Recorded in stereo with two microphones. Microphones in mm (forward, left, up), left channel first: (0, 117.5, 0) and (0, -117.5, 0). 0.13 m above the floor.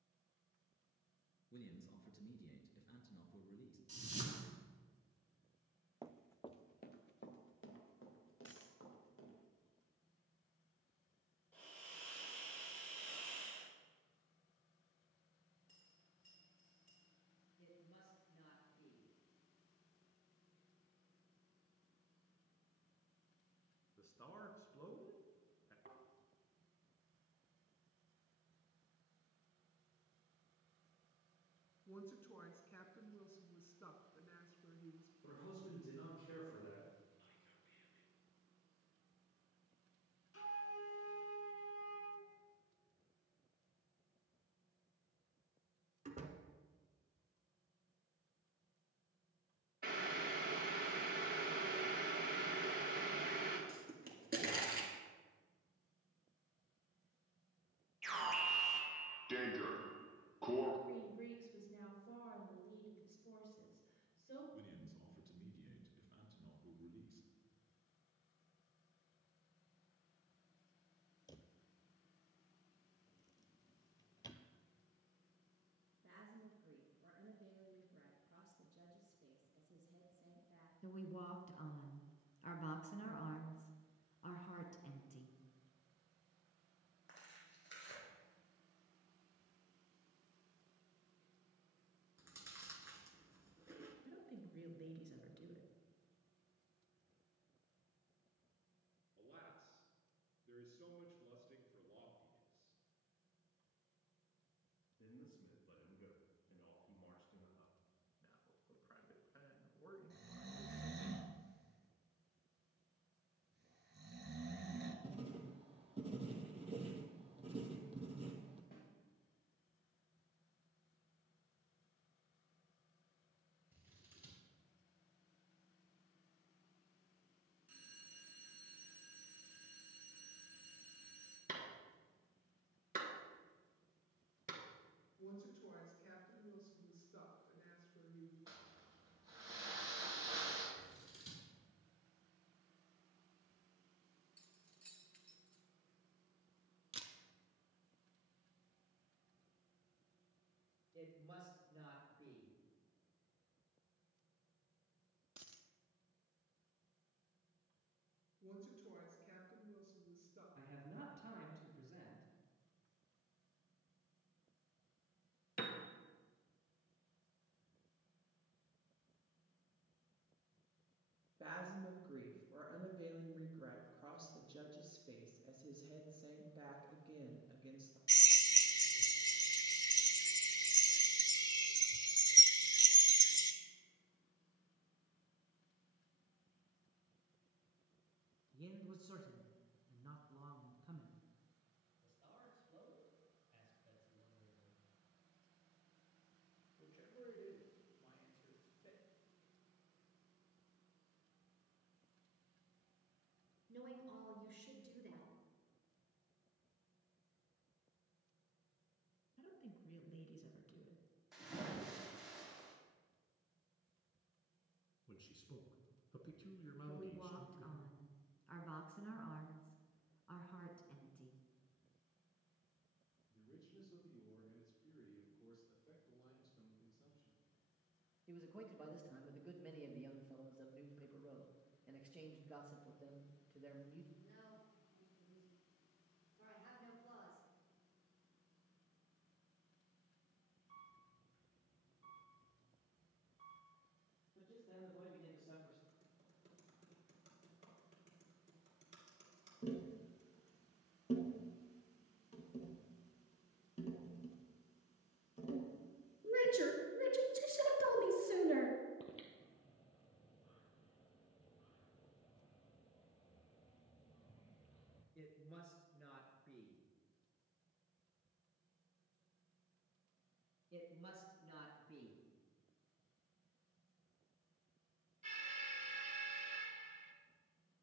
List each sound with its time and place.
1.5 s a man speaking: 45° left (ahead or behind), 1.5 m
3.9 s a whoosh: 30° right (ahead or behind), 1.8 m
6.0 s running footsteps: 20° right (ahead or behind), 0.6 m; by 9.3 s 65° left (ahead or behind), 3.5 m
8.4 s a dropped coin: 70° left (ahead or behind), 0.7 m
11.5 s a hiss: 5° left (ahead or behind), 5 m
15.7 s a dropped coin: 30° right (ahead or behind), 4.5 m
17.6 s a woman speaking: 60° left (ahead or behind), 2.5 m
24.0 s a man speaking: 10° left (ahead or behind), 1.2 m
25.9 s a thud: 50° right (ahead or behind), 3 m
31.9 s a woman speaking: 10° left (ahead or behind), 1.1 m
35.2 s a man speaking: 75° left (ahead or behind), 5 m
37.2 s whispering: 55° left (ahead or behind), 2.5 m
40.3 s a flute: 70° left (ahead or behind), 0.6 m
46.0 s a door slam: 30° right (ahead or behind), 1.0 m
49.8 s boiling: 45° right (ahead or behind), 2.5 m
53.7 s a pop: 40° right (ahead or behind), 1.9 m
58.0 s an alarm: centre (ahead or behind), 2 m
60.9 s a woman speaking: 50° left (ahead or behind), 3.5 m
64.5 s a man speaking: 45° right (ahead or behind), 2 m
71.3 s a drawer: 15° left (ahead or behind), 0.6 m
76.0 s a woman speaking: 60° right (ahead or behind), 2 m
80.8 s a woman speaking: 35° left (ahead or behind), 1.2 m
87.1 s tearing paper: 50° left (ahead or behind), 2 m
92.2 s chewing: 10° right (ahead or behind), 1.4 m
94.0 s a woman speaking: 50° right (ahead or behind), 2.0 m
99.2 s a man speaking: 45° right (ahead or behind), 2 m
105.0 s a man speaking: 60° left (ahead or behind), 2.5 m
108.2 s a man speaking: 15° left (ahead or behind), 1.6 m
110.1 s snoring: 45° right (ahead or behind), 1.3 m
115.0 s writing: 25° right (ahead or behind), 1.3 m
118.7 s a snare drum: 40° left (ahead or behind), 3.5 m
123.7 s scissors: 10° right (ahead or behind), 4 m
127.7 s a bell: 10° right (ahead or behind), 1.7 m
131.5 s a clap: 35° right (ahead or behind), 1.7 m
135.2 s a woman speaking: 60° left (ahead or behind), 5 m
138.5 s crumpling: 15° right (ahead or behind), 4.5 m
140.8 s scissors: 65° left (ahead or behind), 4 m
144.4 s keys jangling: 5° left (ahead or behind), 1.6 m
146.9 s a camera shutter: 25° right (ahead or behind), 0.8 m
150.9 s a woman speaking: 20° right (ahead or behind), 3.5 m
155.4 s a dropped coin: 85° right, 0.6 m
158.4 s a woman speaking: 40° right (ahead or behind), 2.5 m
160.6 s a man speaking: 45° right (ahead or behind), 3 m
165.6 s a piano: 40° left (ahead or behind), 1.2 m
171.4 s a woman speaking: 20° right (ahead or behind), 2 m
178.1 s a drill: 15° left (ahead or behind), 0.7 m
188.5 s a man speaking: 20° right (ahead or behind), 1.1 m
192.0 s a man speaking: 35° right (ahead or behind), 4.5 m
196.8 s a man speaking: 25° left (ahead or behind), 3.5 m
203.7 s a woman speaking: 45° right (ahead or behind), 2.5 m
209.4 s a woman speaking: 30° left (ahead or behind), 1.4 m
211.3 s a splash: centre (ahead or behind), 5 m
215.1 s a man speaking: 20° left (ahead or behind), 1.2 m
216.9 s a woman speaking: 5° left (ahead or behind), 1.3 m
223.3 s a man speaking: 20° left (ahead or behind), 4.5 m
228.3 s a man speaking: 5° right (ahead or behind), 2.5 m
234.2 s a woman speaking: 45° left (ahead or behind), 5.5 m
240.7 s a camera shutter: 70° left (ahead or behind), 4.5 m
244.3 s a man speaking: 35° left (ahead or behind), 4 m
245.9 s typing on a keyboard: 30° right (ahead or behind), 2.5 m
249.6 s tapping: 30° left (ahead or behind), 1.4 m
255.5 s a woman speaking: 40° right (ahead or behind), 2 m
259.0 s breathing: 25° left (ahead or behind), 1.2 m
265.1 s a woman speaking: 5° left (ahead or behind), 1.5 m
270.7 s a woman speaking: 25° right (ahead or behind), 1.6 m
275.2 s an alarm: 30° right (ahead or behind), 1.1 m